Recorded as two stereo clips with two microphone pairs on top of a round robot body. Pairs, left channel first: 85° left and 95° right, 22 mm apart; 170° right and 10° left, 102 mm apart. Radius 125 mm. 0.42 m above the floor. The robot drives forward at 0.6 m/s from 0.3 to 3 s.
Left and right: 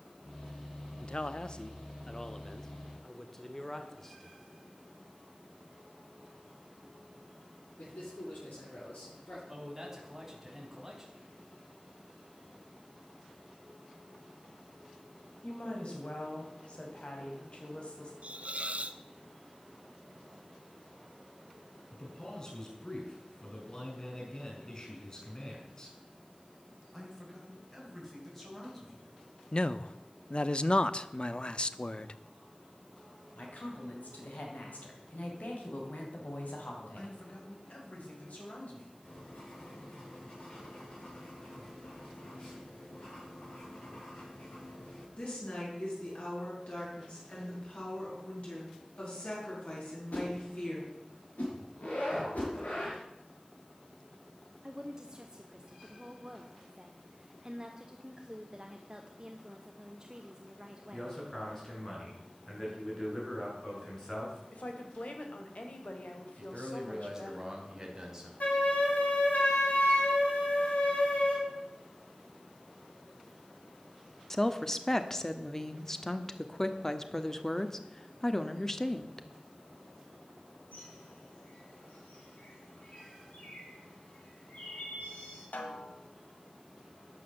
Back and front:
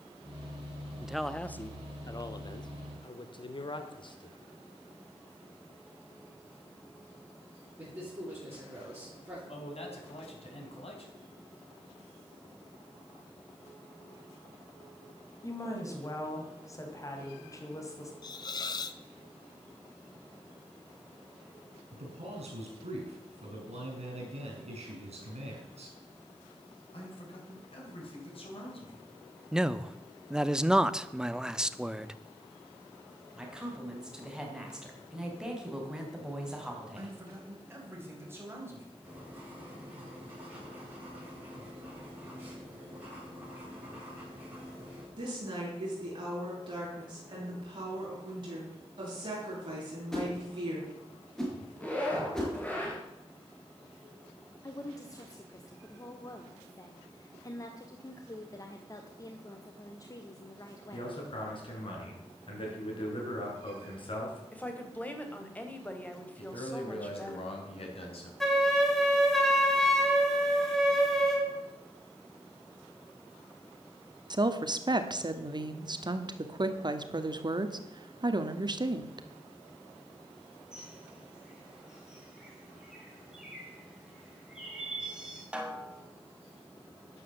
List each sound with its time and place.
1.0 s a man speaking: 90° left, 0.8 m; by 4.4 s 165° left, 1.4 m
7.8 s a man speaking: 85° left, 9.5 m
9.5 s a man speaking: 170° right, 4 m
15.4 s a woman speaking: 130° left, 3 m
18.2 s a hiss: 120° right, 0.7 m
21.9 s a man speaking: 25° left, 6.5 m
26.9 s a man speaking: 165° left, 4.5 m
29.5 s a man speaking: 95° left, 0.8 m
33.4 s a woman speaking: 95° left, 3.5 m
37.0 s a man speaking: 75° left, 4 m
39.0 s writing: 80° left, 9.5 m
45.2 s a woman speaking: 55° left, 7 m
50.1 s a whoosh: 105° left, 4 m
51.8 s a zipper: 115° left, 3.5 m
54.6 s a woman speaking: 130° right, 1.5 m
60.9 s a man speaking: 155° left, 5.5 m
64.5 s a woman speaking: 115° left, 2.5 m
66.4 s a man speaking: 160° right, 4 m
68.4 s a flute: 105° left, 3 m
74.3 s a woman speaking: straight ahead, 1.4 m
80.7 s a bird: 95° left, 4.5 m
85.5 s a snare drum: 90° left, 1.6 m